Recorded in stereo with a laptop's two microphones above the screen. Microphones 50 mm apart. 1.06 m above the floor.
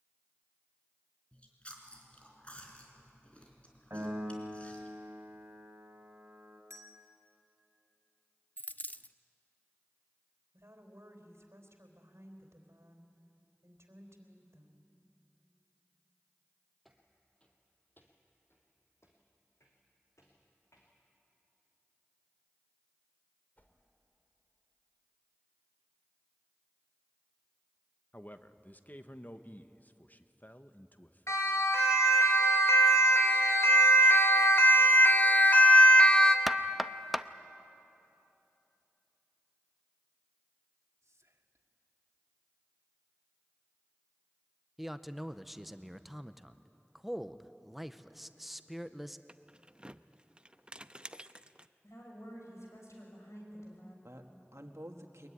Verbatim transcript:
Without a word, he thrust her behind the divan and turned to meet them. However, this gave her no ease, for she fell into a fit. He ought to know that she is a mere automaton. Cold, lifeless, spiritless. Without a word, he thrust her behind the divan. But on both occasions,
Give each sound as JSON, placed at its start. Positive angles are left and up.
{"t": 1.3, "sound": "chewing", "side_deg": 25, "distance_m": 4.0}
{"t": 3.9, "sound": "a piano", "side_deg": -60, "distance_m": 5.0}
{"t": 6.7, "sound": "a bell", "side_deg": -65, "distance_m": 2.0}
{"t": 8.6, "sound": "a dropped coin", "side_deg": 35, "distance_m": 0.6}
{"t": 10.5, "sound": "a woman speaking", "side_deg": -70, "distance_m": 3.5}
{"t": 16.9, "sound": "footsteps", "side_deg": 0, "distance_m": 2.0}
{"t": 23.6, "sound": "a whoosh", "side_deg": 40, "distance_m": 2.0}
{"t": 28.1, "sound": "a man speaking", "side_deg": 35, "distance_m": 1.0}
{"t": 31.3, "sound": "a siren", "side_deg": 80, "distance_m": 4.5}
{"t": 36.5, "sound": "knocking", "side_deg": -5, "distance_m": 0.6}
{"t": 41.0, "sound": "whispering", "side_deg": -85, "distance_m": 1.9}
{"t": 44.8, "sound": "a man speaking", "side_deg": 0, "distance_m": 0.6}
{"t": 49.3, "sound": "keys jangling", "side_deg": -20, "distance_m": 0.6}
{"t": 51.8, "sound": "a woman speaking", "side_deg": 85, "distance_m": 6.5}
{"t": 54.0, "sound": "a woman speaking", "side_deg": -75, "distance_m": 1.8}